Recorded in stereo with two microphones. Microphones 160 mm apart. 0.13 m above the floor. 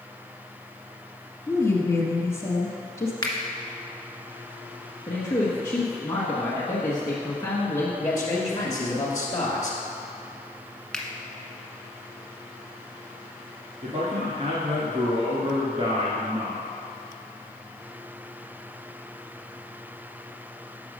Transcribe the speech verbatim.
You'll be really sad. Just. But in truth, Chief Markiplier, I think, is a profound link. Yet strange fancies about the stars. If I can have that girl over die, I'm not.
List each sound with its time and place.
1.5 s a woman speaking: 20° left (ahead or behind), 1.1 m
3.2 s a finger snap: 30° left (ahead or behind), 1.2 m
5.1 s a man speaking: 20° left (ahead or behind), 1.3 m
8.0 s a man speaking: 25° left (ahead or behind), 1.3 m
10.9 s a finger snap: 5° left (ahead or behind), 0.9 m
13.8 s a man speaking: 45° right (ahead or behind), 1.5 m